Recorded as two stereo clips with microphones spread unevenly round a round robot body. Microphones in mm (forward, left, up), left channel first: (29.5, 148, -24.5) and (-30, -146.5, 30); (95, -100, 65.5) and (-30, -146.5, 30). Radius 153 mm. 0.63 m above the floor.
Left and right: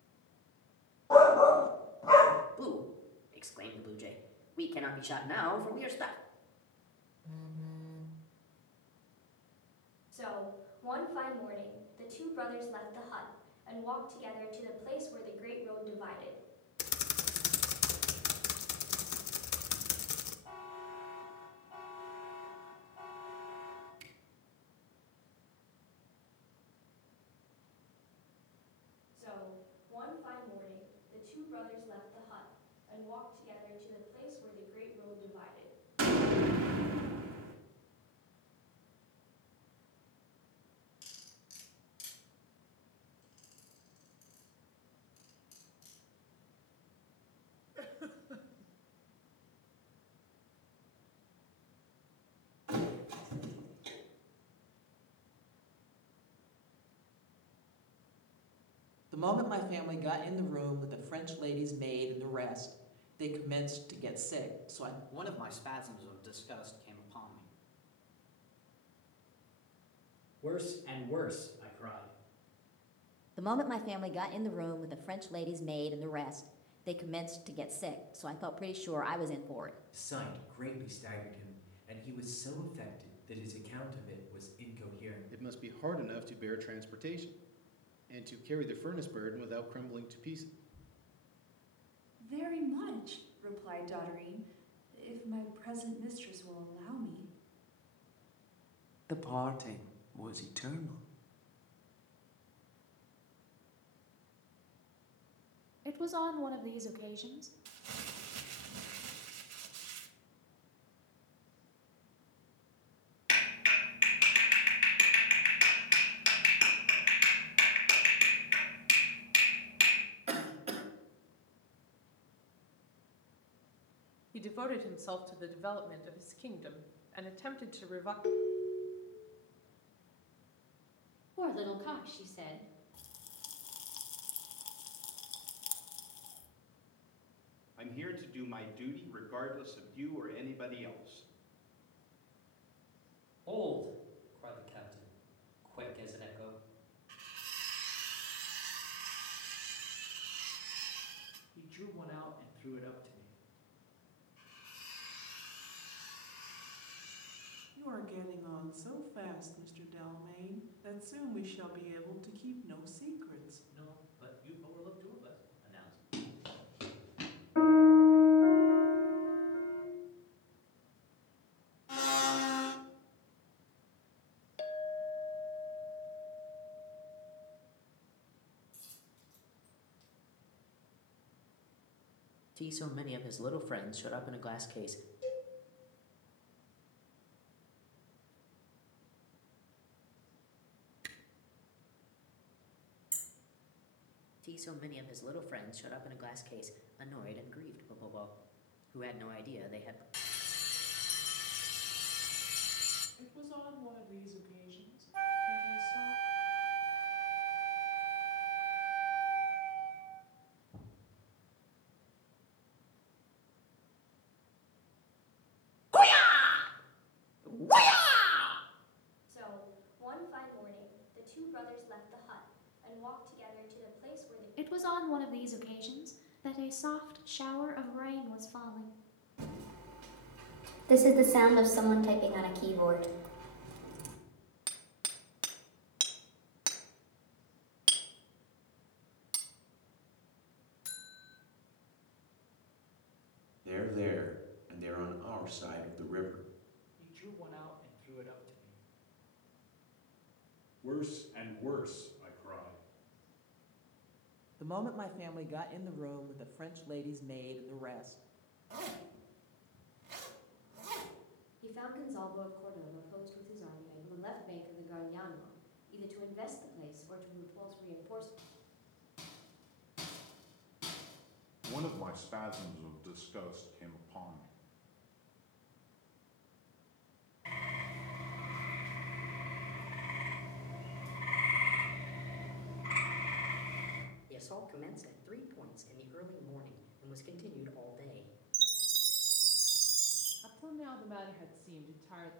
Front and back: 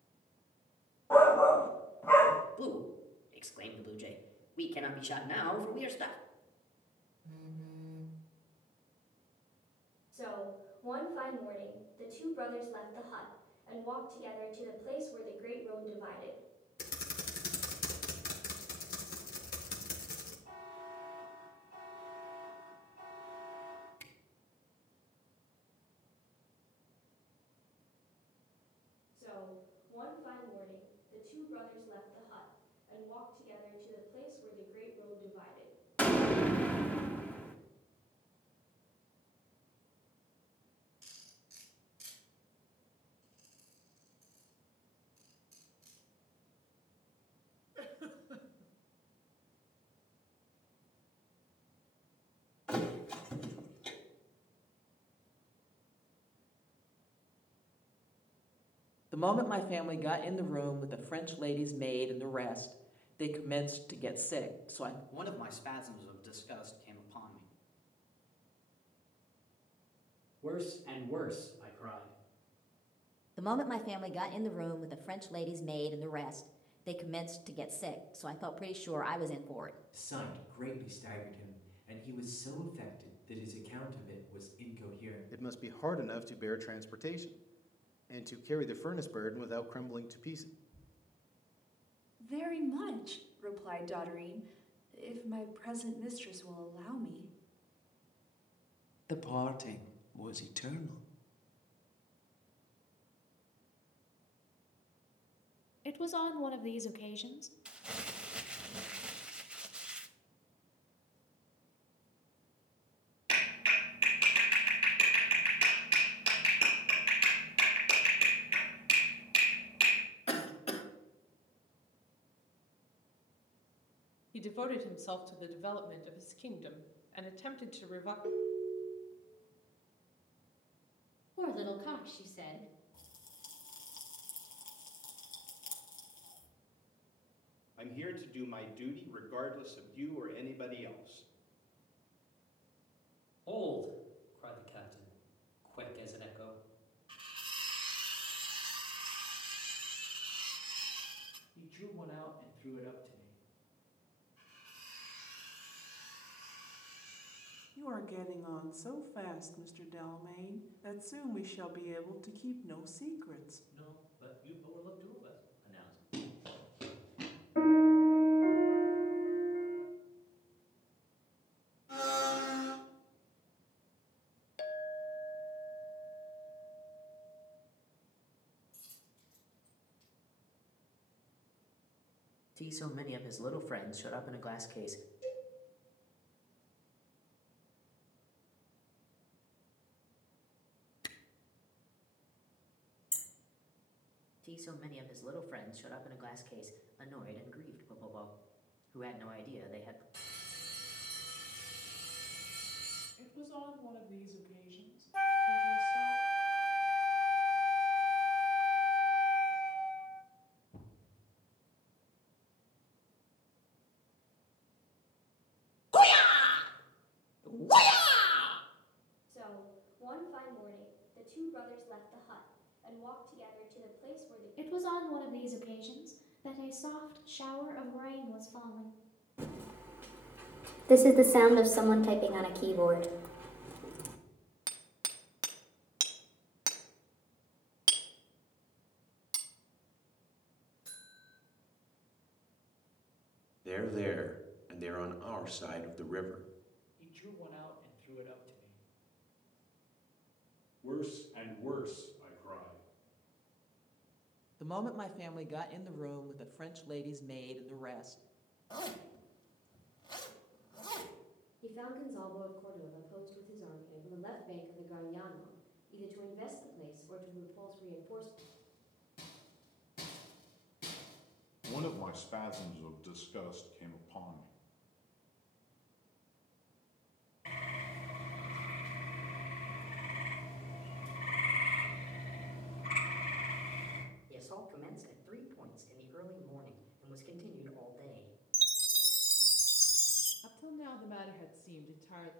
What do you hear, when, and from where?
1.1 s a shout: 110° left, 0.5 m
2.6 s a man speaking: 10° left, 1.6 m
7.2 s a phone buzzing: 165° left, 1.0 m
10.1 s a woman speaking: 100° left, 4 m
16.8 s typing on a keyboard: 40° left, 0.7 m
20.4 s a buzzer: 70° left, 4.5 m
24.0 s a camera shutter: 55° right, 1.9 m
29.1 s a woman speaking: 50° left, 4 m
36.0 s an explosion: 75° right, 1.4 m
41.0 s cutlery clinking: 125° left, 3.5 m
47.8 s a giggle: 175° left, 0.8 m
52.7 s a thud: 65° right, 1.8 m
59.1 s a woman speaking: 65° right, 1.1 m
65.1 s a man speaking: 10° left, 1.5 m
70.4 s a man speaking: 140° left, 3 m
73.4 s a woman speaking: 145° left, 0.5 m
79.9 s a man speaking: 25° left, 1.8 m
85.3 s a man speaking: 55° right, 0.6 m
90.7 s a thud: 60° right, 1.5 m
92.2 s a woman speaking: 80° right, 1.8 m
99.1 s a woman speaking: 10° left, 0.7 m
105.8 s a woman speaking: 15° right, 0.7 m
107.7 s crumpling: 70° right, 0.8 m
113.3 s a clap: 140° left, 3 m
120.3 s a cough: 30° right, 1.7 m
124.3 s a woman speaking: 20° left, 0.9 m
128.2 s a ringtone: 135° left, 0.6 m
131.4 s a woman speaking: 15° left, 2.5 m
132.9 s a pop: 50° left, 0.8 m
137.8 s a man speaking: 5° right, 2.0 m
143.5 s a man speaking: 25° right, 2.5 m
147.1 s cutlery clinking: 110° right, 1.2 m
151.6 s a man speaking: 70° left, 1.2 m
154.4 s cutlery clinking: 110° left, 3 m
157.8 s a woman speaking: 55° right, 1.4 m
163.7 s a man speaking: 45° left, 4 m
166.1 s running footsteps: 120° left, 3.5 m; by 167.3 s 130° left, 4 m
167.6 s a piano: 35° left, 2.5 m
171.9 s a blender: 60° left, 1.0 m
174.6 s a clink: 25° left, 0.6 m
178.7 s a dropped coin: 45° left, 3.5 m
182.6 s a man speaking: 95° left, 0.7 m
185.2 s a cowbell: 25° left, 3.5 m
191.0 s a camera shutter: 45° right, 0.7 m
193.1 s hammering: 15° right, 2.5 m
194.4 s a man speaking: 115° left, 0.8 m
200.1 s a bell: 95° left, 0.8 m
203.2 s a woman speaking: 35° left, 4 m
205.1 s a flute: 70° right, 0.7 m
210.7 s a thud: straight ahead, 1.4 m
215.9 s a shout: 30° left, 0.7 m
219.3 s a woman speaking: 85° left, 4.5 m
224.6 s a woman speaking: 80° left, 0.8 m
229.4 s typing on a keyboard: 90° right, 1.2 m
234.7 s hammering: straight behind, 0.7 m
240.8 s a buzzer: 90° left, 1.1 m
243.7 s a man speaking: 85° right, 1.5 m
247.0 s a man speaking: 5° left, 3 m
250.8 s a man speaking: 60° left, 1.4 m
254.6 s a woman speaking: 160° left, 0.5 m
258.7 s a zipper: 40° right, 2 m
261.6 s a woman speaking: 70° left, 1.4 m
268.4 s a rattle: 30° left, 2 m
271.7 s a man speaking: 5° right, 0.8 m
277.4 s a bird: 10° left, 3 m
284.3 s a man speaking: 130° left, 1.6 m
288.5 s a chime: 85° right, 1.8 m
290.4 s a woman speaking: 5° right, 0.8 m